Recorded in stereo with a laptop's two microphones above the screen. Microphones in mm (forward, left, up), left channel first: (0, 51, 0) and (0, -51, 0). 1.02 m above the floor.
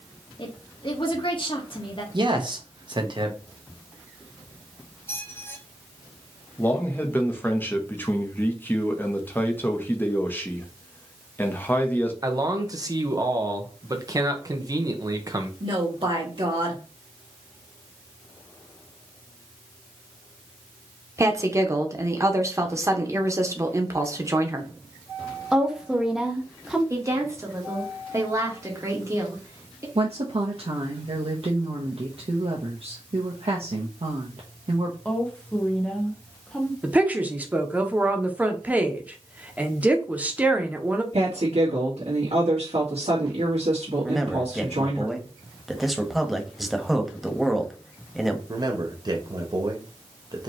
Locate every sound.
0.4 s a woman speaking: 55° left (ahead or behind), 1.6 m
2.1 s a man speaking: 45° right (ahead or behind), 1.0 m
5.1 s a squeak: 20° left (ahead or behind), 0.8 m
6.6 s a man speaking: 20° left (ahead or behind), 0.8 m
12.2 s a man speaking: 35° right (ahead or behind), 0.9 m
15.6 s a woman speaking: 50° right (ahead or behind), 1.9 m
21.2 s a woman speaking: 30° right (ahead or behind), 1.2 m
25.5 s a woman speaking: 5° right (ahead or behind), 1.1 m
26.9 s a woman speaking: 30° right (ahead or behind), 1.4 m
29.9 s a woman speaking: 65° right (ahead or behind), 0.9 m
35.0 s a woman speaking: 10° left (ahead or behind), 0.9 m
36.8 s a woman speaking: 15° right (ahead or behind), 1.0 m
41.1 s a woman speaking: 85° right, 1.8 m
44.0 s a man speaking: centre (ahead or behind), 1.2 m
48.5 s a man speaking: 40° right (ahead or behind), 1.3 m